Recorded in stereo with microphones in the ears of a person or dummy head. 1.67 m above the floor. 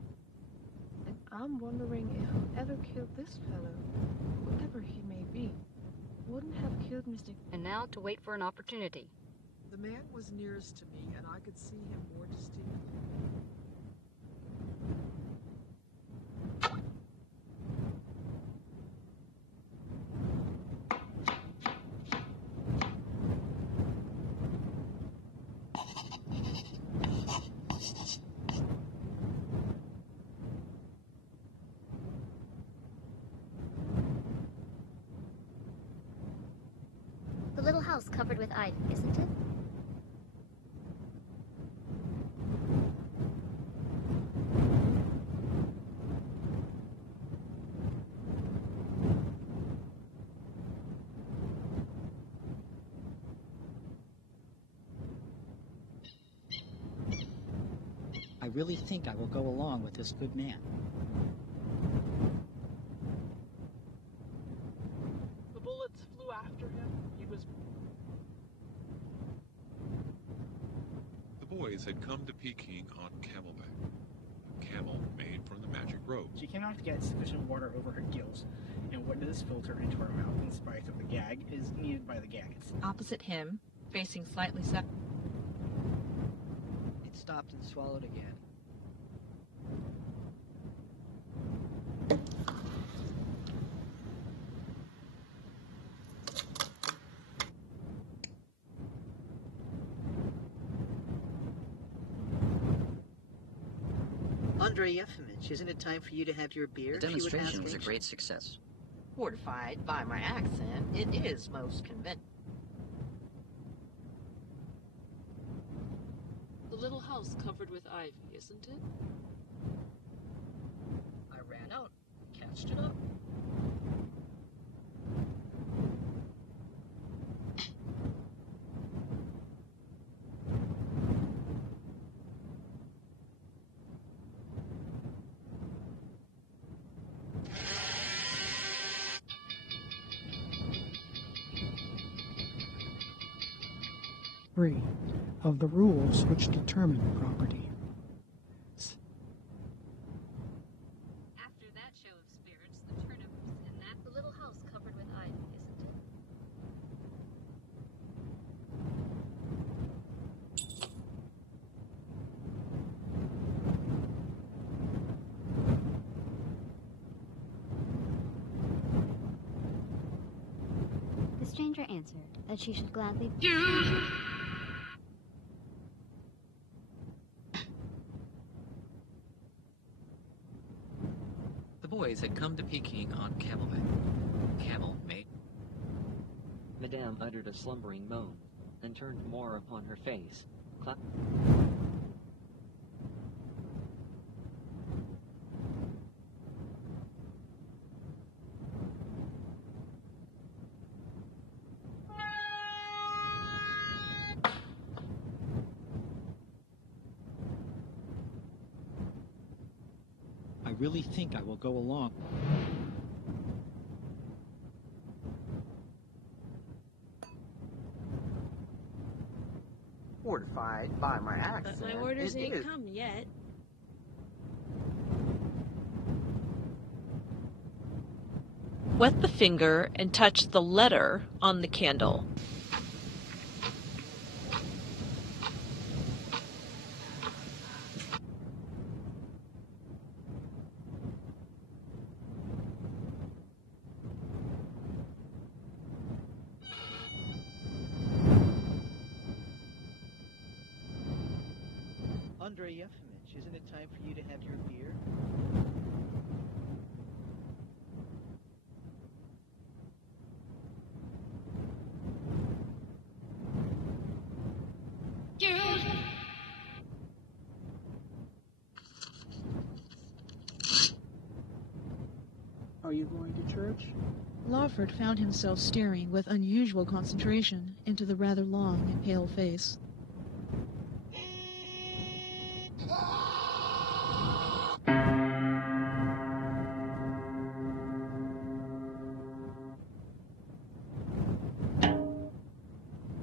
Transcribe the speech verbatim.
and I'm wondering if whoever killed this fellow, whoever he may be, wouldn't have killed Mister And now to wait for an opportunity. The man was nearest to me, and I could see him more distinctly. The little house covered with ivy, isn't it? I really think I will go along with this good man. The bullets flew after him. He was... The boys had come to Peking on Camelback, a camel made from the magic robe. She cannot get sufficient water over her gills, and what does filter into her mouth in spite of the gag is needed by the gag. Opposite him, facing slightly separate. It stopped and swallowed again. Andrei Yefimовich, isn't it time for you to have your beer? The demonstration was a great success. Fortified by my accent, it is most convincing. The little house covered with ivy, isn't it? I ran out, catched it up. Three of the rules which determine property. After that show of spirits, the turnovers in that the little house covered with ivy, isn't it? The stranger answered that she should gladly. Boys had come to Peking on Camelback. Camel mate. Madame uttered a slumbering moan, then turned more upon her face. Clap. I really think I will go along. Fortified by my accent. But my orders ain't is. come yet. Wet the finger and touch the letter on the candle. Andrei Yefimovich, isn't it time for you to have your beer? Are you going to church? Lawford found himself staring with unusual concentration into the rather long and pale face.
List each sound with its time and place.
1.1 s a woman speaking: 10° left (ahead or behind)
7.5 s a woman speaking: 5° right (ahead or behind)
9.7 s a woman speaking: 80° left
16.6 s a splash: 5° left (ahead or behind)
20.9 s chopping: 45° left (ahead or behind)
25.7 s writing: 30° left (ahead or behind)
37.6 s a woman speaking: 60° left (ahead or behind)
56.0 s a bird: 30° left (ahead or behind)
58.4 s a man speaking: 15° left (ahead or behind)
65.5 s a woman speaking: 5° left (ahead or behind)
71.4 s a man speaking: 75° right (ahead or behind)
76.4 s a man speaking: 60° left (ahead or behind)
82.8 s a woman speaking: 10° right (ahead or behind)
87.0 s a man speaking: 70° left (ahead or behind)
92.1 s dripping: 65° right (ahead or behind)
98.2 s hammering: 10° left (ahead or behind)
104.6 s a man speaking: 90° left
106.9 s a man speaking: 75° right (ahead or behind)
109.2 s a woman speaking: 10° right (ahead or behind)
116.7 s a woman speaking: 50° left (ahead or behind)
121.3 s a man speaking: 75° left (ahead or behind)
127.6 s a snare drum: 40° left (ahead or behind)
137.4 s a blender: 15° right (ahead or behind)
139.3 s a bell: 60° right (ahead or behind)
144.6 s a man speaking: 10° left (ahead or behind)
151.4 s a woman speaking: 70° right (ahead or behind)
154.1 s a woman speaking: 70° right (ahead or behind)
160.6 s breaking glass: 60° right (ahead or behind)
171.4 s a woman speaking: 40° left (ahead or behind)
173.4 s singing: centre (ahead or behind)
177.5 s a snare drum: 55° right (ahead or behind)
181.8 s a man speaking: 75° left (ahead or behind)
186.8 s a man speaking: 25° right (ahead or behind)
202.1 s a siren: 15° left (ahead or behind); by 204.3 s 30° left (ahead or behind)
204.4 s a door slam: 35° left (ahead or behind)
210.7 s a man speaking: 50° left (ahead or behind)
212.2 s a whoosh: 50° left (ahead or behind)
217.2 s a clink: 65° right (ahead or behind)
220.2 s a woman speaking: 20° left (ahead or behind)
221.6 s a woman speaking: 45° left (ahead or behind)
229.0 s a woman speaking: centre (ahead or behind)
232.4 s ticking: 70° right (ahead or behind)
246.6 s a violin: 30° left (ahead or behind)
252.4 s a man speaking: 30° right (ahead or behind)
265.4 s singing: 35° left (ahead or behind)
268.8 s tearing paper: 25° left (ahead or behind)
272.8 s a woman speaking: 15° left (ahead or behind)
274.4 s a woman speaking: 55° left (ahead or behind)
281.1 s a violin: 20° right (ahead or behind)
282.8 s a scream: 70° right (ahead or behind)
284.9 s a piano: 15° left (ahead or behind)
291.8 s a snare drum: 35° right (ahead or behind)